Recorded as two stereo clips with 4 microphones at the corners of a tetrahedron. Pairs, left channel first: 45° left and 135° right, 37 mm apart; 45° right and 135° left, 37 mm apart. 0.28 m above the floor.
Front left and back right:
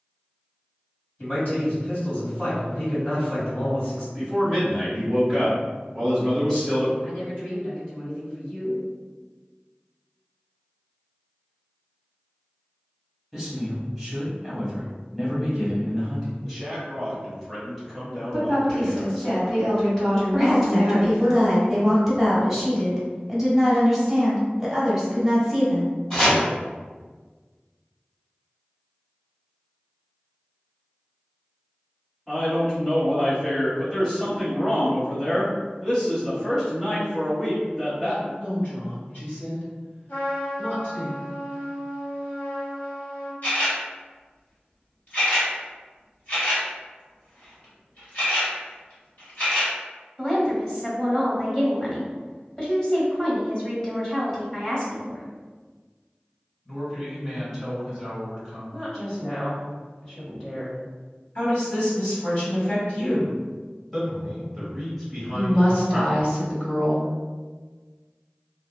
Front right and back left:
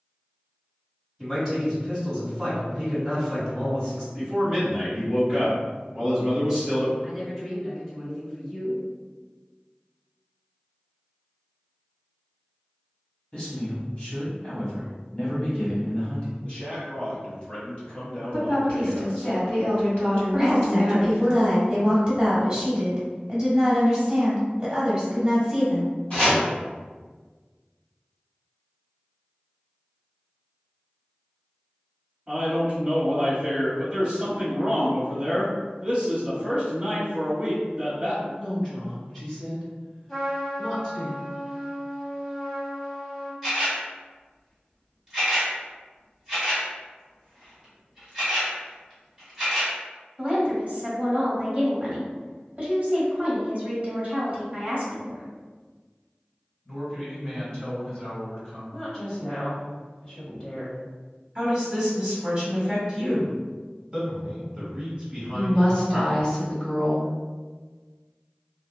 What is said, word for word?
He might take his pistols and fight, but he could not fight them all with success. Before midnight, he woke up. While his mother was still I never dreamed I could do anything for you. This meal should, however, never be given in the hunting. The shack rocked and threatened to come down But one day Baptista unless said the elder daughter was Perhaps after spared. people died, they walked about as she did, and did not understand that others could not see them. I don't know what I fear, but there's something wrong over there. This is the first night for a week that that... No, John, she said. Not today. Philanthropists have won all by giving money, but who save coiny has reaped immortality by asking for it. Nor could any man tell when his hour would come. Not just now. I shouldn't dare. How does this misfortune affect you? Suddenly, the reeds behind You must die, said the girl.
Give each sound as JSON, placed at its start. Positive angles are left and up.
{"t": 1.2, "sound": "a man speaking", "azimuth_deg": 40, "distance_m": 1.9}
{"t": 4.2, "sound": "a man speaking", "azimuth_deg": 85, "distance_m": 1.6}
{"t": 7.0, "sound": "a woman speaking", "azimuth_deg": 40, "distance_m": 1.7}
{"t": 13.3, "sound": "a man speaking", "azimuth_deg": -35, "distance_m": 1.3}
{"t": 16.4, "sound": "a man speaking", "azimuth_deg": -30, "distance_m": 1.5}
{"t": 18.3, "sound": "a woman speaking", "azimuth_deg": -15, "distance_m": 1.9}
{"t": 20.3, "sound": "a woman speaking", "azimuth_deg": 150, "distance_m": 1.0}
{"t": 26.1, "sound": "chopping", "azimuth_deg": 0, "distance_m": 1.9}
{"t": 32.3, "sound": "a man speaking", "azimuth_deg": 120, "distance_m": 1.7}
{"t": 38.4, "sound": "a woman speaking", "azimuth_deg": 30, "distance_m": 1.9}
{"t": 40.1, "sound": "a trumpet", "azimuth_deg": 30, "distance_m": 0.7}
{"t": 43.4, "sound": "a camera shutter", "azimuth_deg": 45, "distance_m": 2.0}
{"t": 50.2, "sound": "a woman speaking", "azimuth_deg": 100, "distance_m": 1.3}
{"t": 56.6, "sound": "a man speaking", "azimuth_deg": -25, "distance_m": 1.6}
{"t": 58.7, "sound": "a woman speaking", "azimuth_deg": -5, "distance_m": 1.0}
{"t": 61.4, "sound": "a woman speaking", "azimuth_deg": 55, "distance_m": 1.7}
{"t": 63.9, "sound": "a man speaking", "azimuth_deg": 125, "distance_m": 1.2}
{"t": 65.3, "sound": "a woman speaking", "azimuth_deg": 5, "distance_m": 1.3}